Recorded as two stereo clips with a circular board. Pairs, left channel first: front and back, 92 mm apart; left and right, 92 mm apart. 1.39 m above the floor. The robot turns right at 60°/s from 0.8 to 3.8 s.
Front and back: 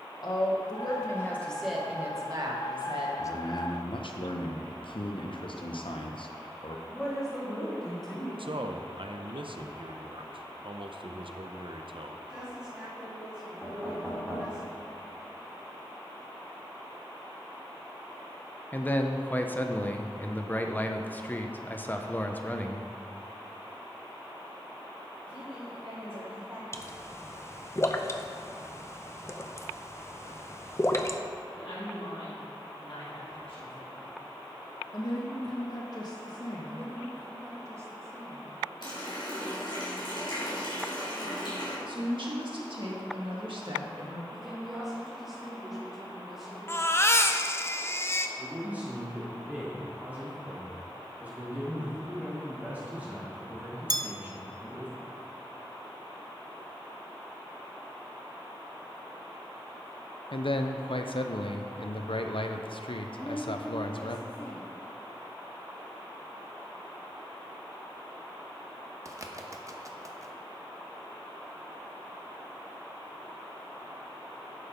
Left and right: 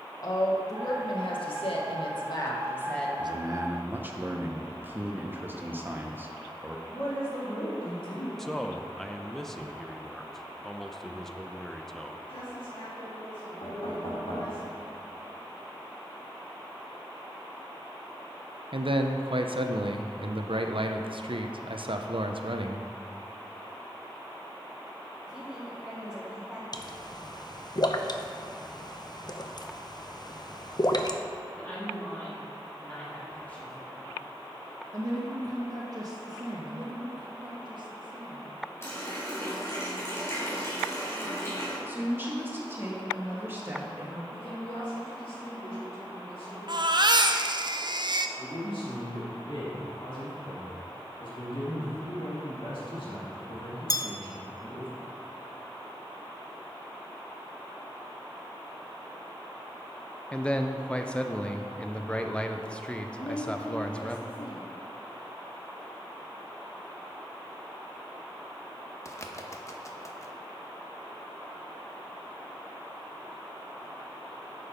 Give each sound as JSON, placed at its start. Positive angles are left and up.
{"t": 0.2, "sound": "a woman speaking", "azimuth_deg": 40, "distance_m": 1.7}
{"t": 3.2, "sound": "a man speaking", "azimuth_deg": -60, "distance_m": 1.0}
{"t": 6.9, "sound": "a woman speaking", "azimuth_deg": 85, "distance_m": 4.0}
{"t": 8.4, "sound": "a man speaking", "azimuth_deg": 175, "distance_m": 0.7}
{"t": 12.3, "sound": "a woman speaking", "azimuth_deg": 105, "distance_m": 3.0}
{"t": 13.6, "sound": "knocking", "azimuth_deg": 75, "distance_m": 3.0}
{"t": 18.7, "sound": "a man speaking", "azimuth_deg": -70, "distance_m": 0.7}
{"t": 25.2, "sound": "a woman speaking", "azimuth_deg": -170, "distance_m": 2.5}
{"t": 26.7, "sound": "a pop", "azimuth_deg": 55, "distance_m": 0.6}
{"t": 31.6, "sound": "a woman speaking", "azimuth_deg": 15, "distance_m": 2.5}
{"t": 34.9, "sound": "a woman speaking", "azimuth_deg": -45, "distance_m": 1.6}
{"t": 36.7, "sound": "a woman speaking", "azimuth_deg": -120, "distance_m": 1.8}
{"t": 38.8, "sound": "a running tap", "azimuth_deg": 30, "distance_m": 3.5}
{"t": 41.9, "sound": "a woman speaking", "azimuth_deg": -155, "distance_m": 1.8}
{"t": 44.3, "sound": "a woman speaking", "azimuth_deg": 95, "distance_m": 3.5}
{"t": 46.7, "sound": "a baby crying", "azimuth_deg": -60, "distance_m": 0.5}
{"t": 48.4, "sound": "a man speaking", "azimuth_deg": 110, "distance_m": 3.5}
{"t": 53.9, "sound": "a bell", "azimuth_deg": 135, "distance_m": 0.5}
{"t": 60.3, "sound": "a man speaking", "azimuth_deg": 10, "distance_m": 0.7}
{"t": 63.2, "sound": "a woman speaking", "azimuth_deg": 75, "distance_m": 0.8}
{"t": 69.0, "sound": "a bird", "azimuth_deg": 140, "distance_m": 0.8}